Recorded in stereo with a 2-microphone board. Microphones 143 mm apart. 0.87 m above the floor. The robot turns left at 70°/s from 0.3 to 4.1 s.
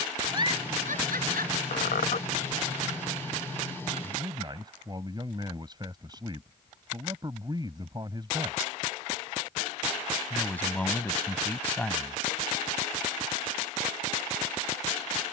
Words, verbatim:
At midnight, while the young man was fast asleep, the leper breathed upon his bed. There was a moment of complete silence.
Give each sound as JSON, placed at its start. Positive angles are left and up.
{"t": 0.3, "sound": "a giggle", "side_deg": -25}
{"t": 1.7, "sound": "a squeak", "azimuth_deg": 110}
{"t": 4.0, "sound": "a man speaking", "side_deg": -25}
{"t": 10.3, "sound": "a man speaking", "side_deg": 10}